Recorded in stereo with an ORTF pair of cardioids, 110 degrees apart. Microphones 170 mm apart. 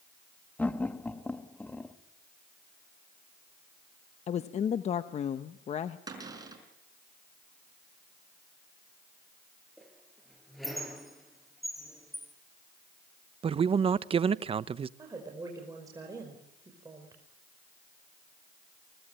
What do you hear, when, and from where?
0.6 s laughter: 10° left, 1.8 m
4.3 s a woman speaking: 40° left, 1.0 m
6.1 s a cupboard door: 25° right, 5.5 m
9.8 s a squeak: straight ahead, 4.5 m
13.4 s a man speaking: 35° right, 0.9 m
15.0 s a woman speaking: 20° right, 5.5 m